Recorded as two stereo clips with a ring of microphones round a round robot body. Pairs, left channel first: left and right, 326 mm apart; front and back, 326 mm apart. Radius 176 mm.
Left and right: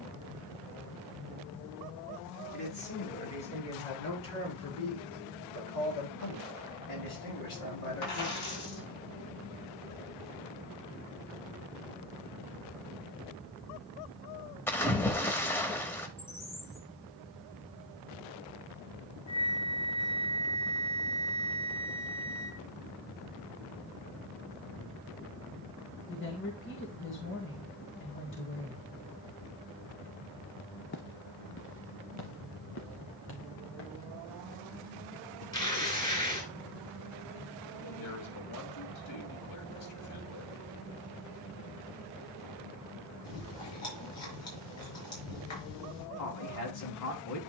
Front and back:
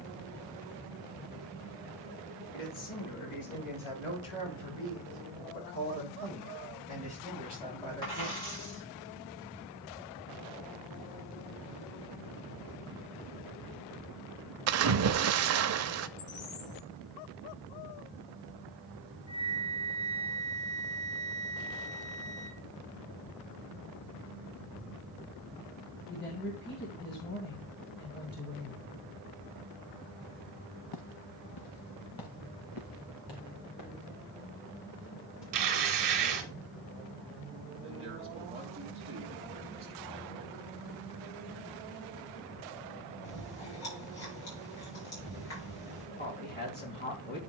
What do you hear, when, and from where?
2.5 s a man speaking: 40° left, 5 m; by 8.4 s 80° left, 6 m
8.0 s a dropped coin: 80° left, 6 m
14.7 s a splash: 170° left, 0.6 m
16.2 s a bird: 15° left, 1.8 m
19.3 s a flute: 40° left, 1.6 m
26.1 s a woman speaking: 50° left, 1.9 m
30.9 s footsteps: 35° left, 1.2 m; by 35.4 s 40° left, 5.5 m
35.5 s tearing paper: 170° left, 1.8 m
37.8 s a man speaking: 110° left, 2.5 m
43.2 s chewing: 55° left, 6 m
46.1 s a man speaking: 60° left, 3.5 m